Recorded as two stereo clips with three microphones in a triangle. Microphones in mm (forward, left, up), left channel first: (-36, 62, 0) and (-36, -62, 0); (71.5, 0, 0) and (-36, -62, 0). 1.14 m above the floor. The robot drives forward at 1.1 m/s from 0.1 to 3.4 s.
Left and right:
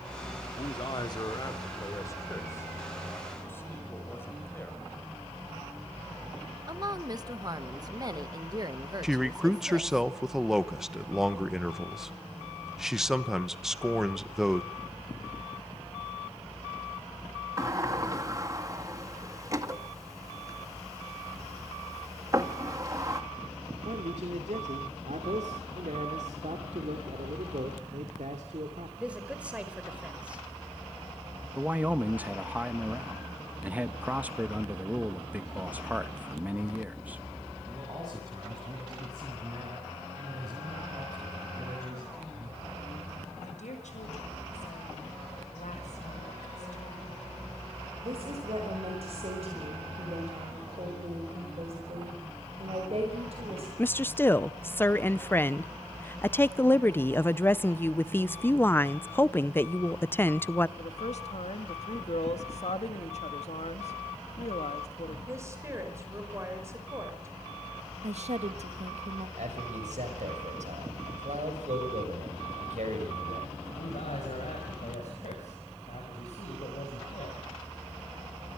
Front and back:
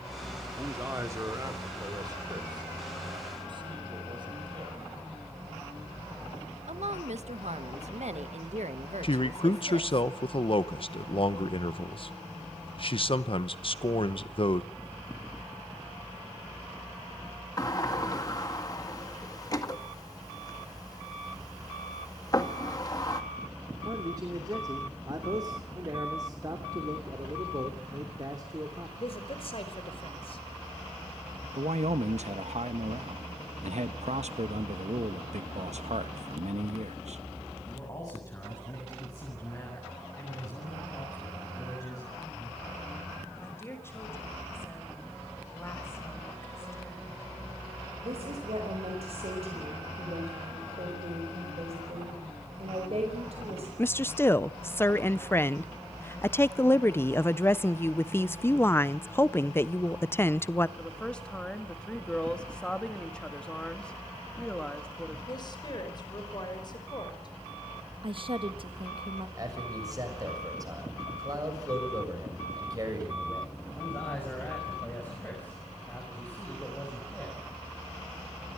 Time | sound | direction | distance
0.6 | a man speaking | 135° left | 2 m
6.7 | a woman speaking | 145° right | 1.2 m
9.0 | a man speaking | 5° right | 1.0 m
17.6 | a sliding door | 30° right | 1.9 m
23.9 | a man speaking | 95° right | 2.5 m
29.0 | a man speaking | 10° right | 4 m
31.6 | a man speaking | 165° right | 1.2 m
37.7 | a man speaking | 30° right | 8 m
43.4 | a woman speaking | 100° left | 7 m
48.0 | a woman speaking | 120° right | 5 m
53.8 | a woman speaking | 55° left | 0.6 m
60.8 | a woman speaking | 110° left | 2 m
65.3 | a woman speaking | 20° right | 6 m
68.0 | a woman speaking | 110° right | 1.5 m
69.4 | a man speaking | 90° right | 6.5 m
73.8 | a man speaking | 100° left | 5.5 m